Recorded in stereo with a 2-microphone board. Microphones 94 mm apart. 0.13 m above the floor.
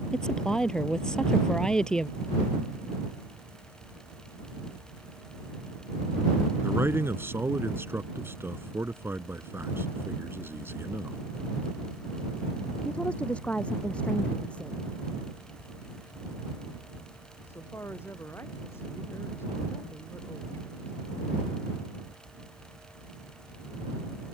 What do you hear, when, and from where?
0.1 s a woman speaking: 10° left (ahead or behind)
6.6 s a man speaking: 25° right (ahead or behind)
12.8 s a woman speaking: 15° left (ahead or behind)
17.4 s a woman speaking: 25° left (ahead or behind)